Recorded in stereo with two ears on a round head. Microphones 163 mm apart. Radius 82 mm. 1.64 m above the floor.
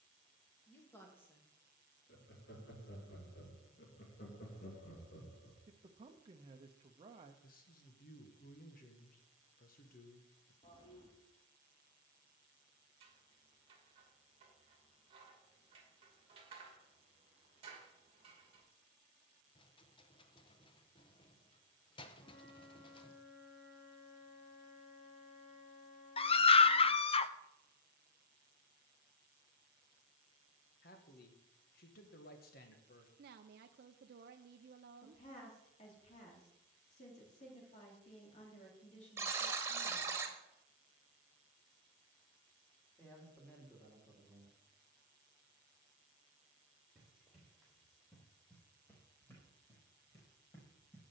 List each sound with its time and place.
0.7 s a woman speaking: 10° left (ahead or behind), 2 m
2.1 s laughter: 65° left (ahead or behind), 3.5 m
3.8 s laughter: 50° left (ahead or behind), 2.5 m
5.7 s a man speaking: 30° right (ahead or behind), 0.8 m
7.4 s a man speaking: 50° left (ahead or behind), 1.5 m
10.6 s a toilet flushing: 30° left (ahead or behind), 3.5 m
13.0 s scissors: 30° right (ahead or behind), 2.5 m
19.6 s a rattle: 30° left (ahead or behind), 0.9 m
22.2 s a flute: 35° left (ahead or behind), 3.5 m
26.2 s a scream: 30° left (ahead or behind), 0.7 m
30.8 s a man speaking: 50° left (ahead or behind), 1.6 m
33.2 s a woman speaking: 55° right (ahead or behind), 0.5 m
35.0 s a woman speaking: 35° left (ahead or behind), 3.5 m
39.2 s a buzzer: 15° right (ahead or behind), 1.6 m
43.0 s a man speaking: 10° left (ahead or behind), 3.5 m
47.0 s running footsteps: 5° right (ahead or behind), 4 m; by 51.0 s 25° left (ahead or behind), 4.5 m